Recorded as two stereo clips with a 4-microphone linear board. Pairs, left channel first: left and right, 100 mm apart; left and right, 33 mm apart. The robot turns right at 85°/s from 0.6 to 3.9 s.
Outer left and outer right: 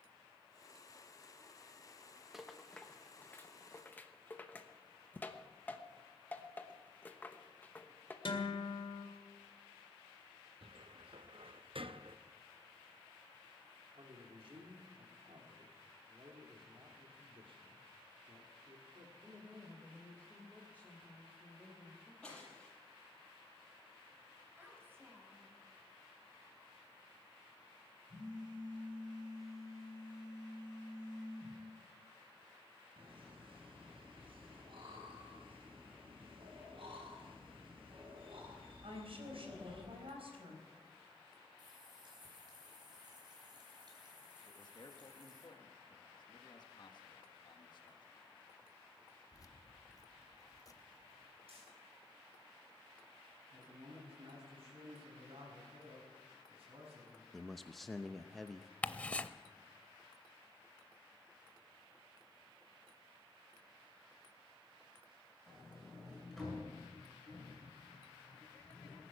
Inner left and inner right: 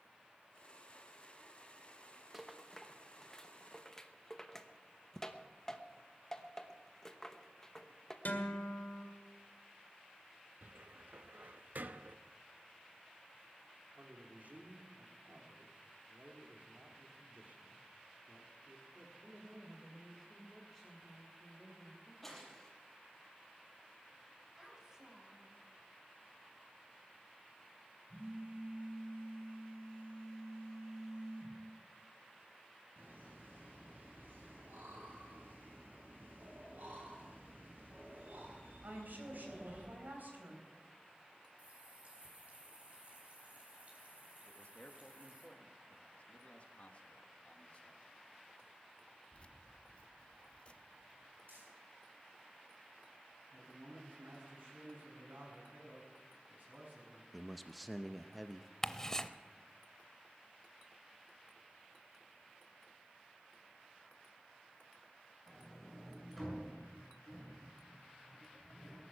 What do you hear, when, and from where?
2.3 s a rattle: 5° right (ahead or behind), 1.0 m; by 8.2 s 15° left (ahead or behind), 1.0 m
8.2 s a guitar: 65° left (ahead or behind), 2 m
10.6 s a cupboard door: 60° right (ahead or behind), 0.6 m
13.9 s a man speaking: 65° right (ahead or behind), 2.5 m
19.2 s a woman speaking: 15° right (ahead or behind), 2.5 m
22.2 s breaking glass: 10° left (ahead or behind), 6 m
24.6 s a child speaking: 25° right (ahead or behind), 3.5 m
28.1 s a phone buzzing: 45° right (ahead or behind), 7.5 m
33.0 s laughter: 60° right (ahead or behind), 5.5 m
38.8 s a woman speaking: 65° right (ahead or behind), 4 m
41.6 s a running tap: 45° right (ahead or behind), 4 m
44.5 s a man speaking: 50° left (ahead or behind), 1.4 m
49.3 s keys jangling: 35° left (ahead or behind), 0.7 m
51.5 s crumpling: 80° right, 6 m
53.5 s a man speaking: 75° right (ahead or behind), 5.5 m
57.3 s a man speaking: centre (ahead or behind), 0.6 m
58.8 s ticking: 15° left (ahead or behind), 0.6 m
65.5 s a sliding door: centre (ahead or behind), 8 m